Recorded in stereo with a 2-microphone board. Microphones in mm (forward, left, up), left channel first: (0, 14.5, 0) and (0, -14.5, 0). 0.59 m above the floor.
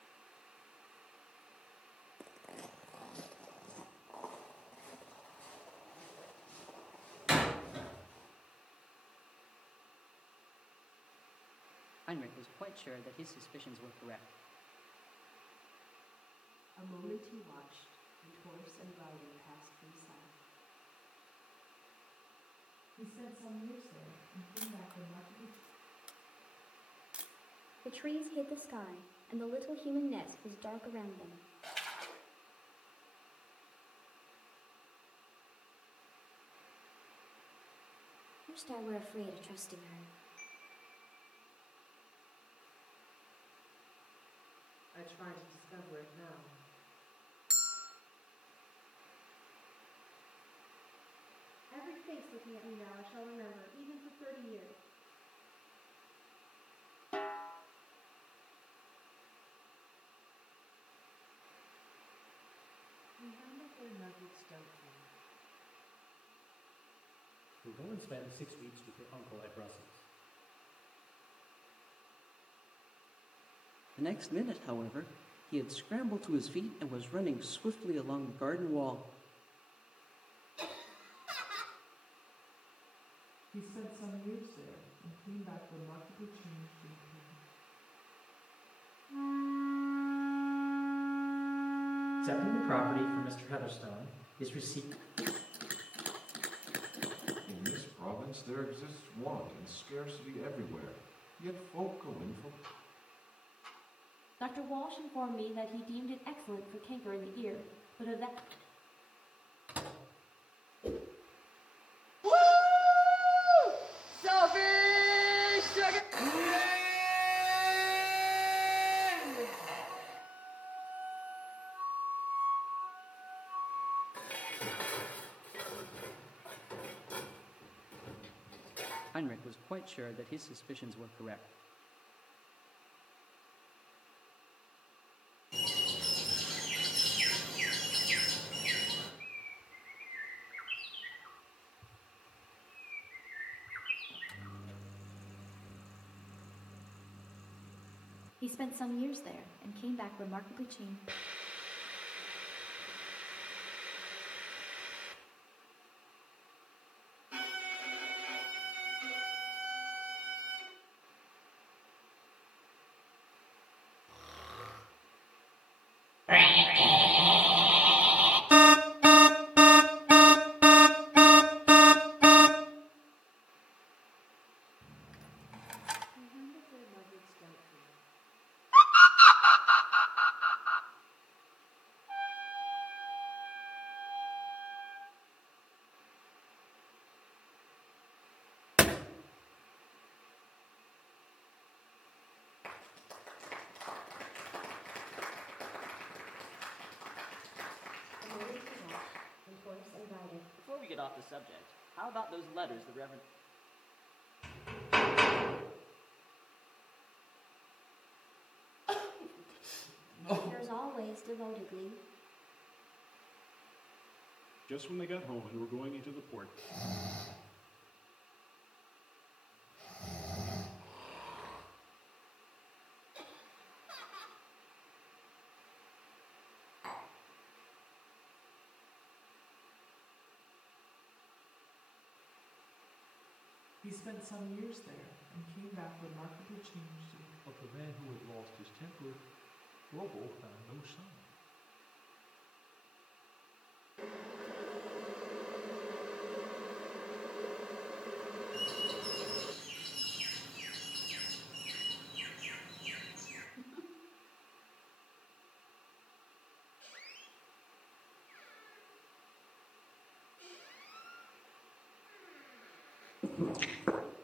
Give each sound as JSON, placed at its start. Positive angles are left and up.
{"t": 2.2, "sound": "footsteps", "side_deg": -10, "distance_m": 0.5}
{"t": 7.3, "sound": "a door slam", "side_deg": -20, "distance_m": 6.0}
{"t": 12.1, "sound": "a man speaking", "side_deg": 30, "distance_m": 1.1}
{"t": 16.8, "sound": "a woman speaking", "side_deg": -40, "distance_m": 6.5}
{"t": 23.0, "sound": "a woman speaking", "side_deg": 30, "distance_m": 9.0}
{"t": 24.6, "sound": "a camera shutter", "side_deg": -40, "distance_m": 1.1}
{"t": 27.9, "sound": "a woman speaking", "side_deg": -60, "distance_m": 1.7}
{"t": 31.6, "sound": "a splash", "side_deg": 5, "distance_m": 4.0}
{"t": 38.5, "sound": "a woman speaking", "side_deg": -5, "distance_m": 1.9}
{"t": 40.4, "sound": "a chime", "side_deg": 30, "distance_m": 5.0}
{"t": 44.9, "sound": "a woman speaking", "side_deg": 55, "distance_m": 6.5}
{"t": 47.5, "sound": "a bell", "side_deg": -20, "distance_m": 1.5}
{"t": 51.7, "sound": "a woman speaking", "side_deg": -40, "distance_m": 8.5}
{"t": 57.1, "sound": "a snare drum", "side_deg": 40, "distance_m": 1.0}
{"t": 63.2, "sound": "a woman speaking", "side_deg": -45, "distance_m": 3.0}
{"t": 67.6, "sound": "a man speaking", "side_deg": 65, "distance_m": 2.5}
{"t": 74.0, "sound": "a woman speaking", "side_deg": -25, "distance_m": 1.0}
{"t": 80.6, "sound": "laughter", "side_deg": -40, "distance_m": 3.5}
{"t": 83.5, "sound": "a woman speaking", "side_deg": 55, "distance_m": 5.0}
{"t": 89.1, "sound": "a flute", "side_deg": 15, "distance_m": 6.5}
{"t": 92.2, "sound": "a man speaking", "side_deg": 30, "distance_m": 7.0}
{"t": 94.9, "sound": "a bell", "side_deg": -70, "distance_m": 4.0}
{"t": 97.5, "sound": "a man speaking", "side_deg": -45, "distance_m": 5.5}
{"t": 102.6, "sound": "ticking", "side_deg": -15, "distance_m": 3.5}
{"t": 104.4, "sound": "a woman speaking", "side_deg": 60, "distance_m": 4.0}
{"t": 108.4, "sound": "a microwave", "side_deg": -65, "distance_m": 3.5}
{"t": 110.8, "sound": "a whoosh", "side_deg": -60, "distance_m": 5.5}
{"t": 112.2, "sound": "a shout", "side_deg": -35, "distance_m": 1.4}
{"t": 116.1, "sound": "a blender", "side_deg": -25, "distance_m": 3.0}
{"t": 119.9, "sound": "a flute", "side_deg": -80, "distance_m": 1.6}
{"t": 124.1, "sound": "dishes clattering", "side_deg": 65, "distance_m": 1.1}
{"t": 129.1, "sound": "a man speaking", "side_deg": -20, "distance_m": 0.7}
{"t": 135.5, "sound": "a bird", "side_deg": 5, "distance_m": 3.5}
{"t": 139.2, "sound": "a bird", "side_deg": 35, "distance_m": 3.0}
{"t": 144.1, "sound": "a microwave", "side_deg": 20, "distance_m": 0.5}
{"t": 148.4, "sound": "a woman speaking", "side_deg": 50, "distance_m": 1.8}
{"t": 151.1, "sound": "a hiss", "side_deg": -50, "distance_m": 1.7}
{"t": 157.3, "sound": "a violin", "side_deg": -55, "distance_m": 7.5}
{"t": 164.1, "sound": "snoring", "side_deg": 0, "distance_m": 3.0}
{"t": 166.3, "sound": "a scream", "side_deg": -55, "distance_m": 2.5}
{"t": 168.5, "sound": "an alarm", "side_deg": -65, "distance_m": 1.0}
{"t": 174.8, "sound": "a dropped coin", "side_deg": -30, "distance_m": 1.2}
{"t": 176.2, "sound": "a woman speaking", "side_deg": 5, "distance_m": 1.7}
{"t": 178.7, "sound": "a scream", "side_deg": 60, "distance_m": 1.0}
{"t": 182.1, "sound": "a trumpet", "side_deg": -55, "distance_m": 6.0}
{"t": 188.8, "sound": "a door slam", "side_deg": -50, "distance_m": 1.3}
{"t": 192.6, "sound": "a clap", "side_deg": 30, "distance_m": 9.0}
{"t": 198.2, "sound": "a woman speaking", "side_deg": -40, "distance_m": 3.0}
{"t": 200.6, "sound": "a man speaking", "side_deg": -40, "distance_m": 1.4}
{"t": 204.4, "sound": "hammering", "side_deg": 5, "distance_m": 2.5}
{"t": 208.9, "sound": "crying", "side_deg": 30, "distance_m": 3.5}
{"t": 210.4, "sound": "a woman speaking", "side_deg": 0, "distance_m": 3.0}
{"t": 214.7, "sound": "a man speaking", "side_deg": 30, "distance_m": 1.5}
{"t": 216.6, "sound": "snoring", "side_deg": 40, "distance_m": 2.5}
{"t": 220.8, "sound": "snoring", "side_deg": -20, "distance_m": 7.5}
{"t": 223.1, "sound": "laughter", "side_deg": -50, "distance_m": 4.0}
{"t": 226.8, "sound": "tapping", "side_deg": 5, "distance_m": 7.5}
{"t": 233.8, "sound": "a woman speaking", "side_deg": 25, "distance_m": 4.5}
{"t": 237.4, "sound": "a man speaking", "side_deg": -40, "distance_m": 3.5}
{"t": 244.0, "sound": "boiling", "side_deg": -35, "distance_m": 1.4}
{"t": 248.5, "sound": "a bird", "side_deg": 10, "distance_m": 3.5}
{"t": 253.6, "sound": "laughter", "side_deg": 30, "distance_m": 2.5}
{"t": 256.8, "sound": "a squeak", "side_deg": 65, "distance_m": 4.0}
{"t": 263.2, "sound": "a pop", "side_deg": 60, "distance_m": 3.0}